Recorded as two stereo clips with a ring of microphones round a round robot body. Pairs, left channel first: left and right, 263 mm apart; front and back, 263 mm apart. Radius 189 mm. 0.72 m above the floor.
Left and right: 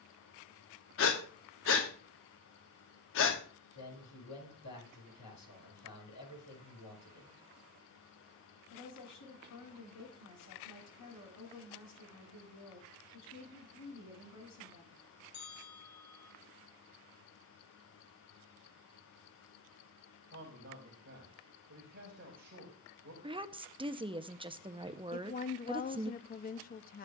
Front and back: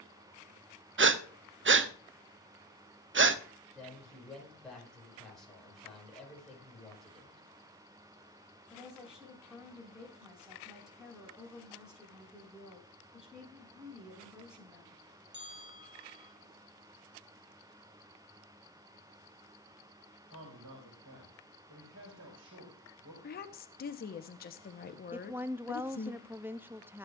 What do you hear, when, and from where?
1.0 s breathing: 135° left, 0.7 m
3.8 s a man speaking: 90° left, 9 m
8.7 s a woman speaking: 95° left, 9 m
15.3 s a bell: 130° left, 3.5 m
20.3 s a man speaking: 145° right, 3 m
23.2 s a woman speaking: 30° right, 0.8 m
25.1 s a woman speaking: 105° left, 0.6 m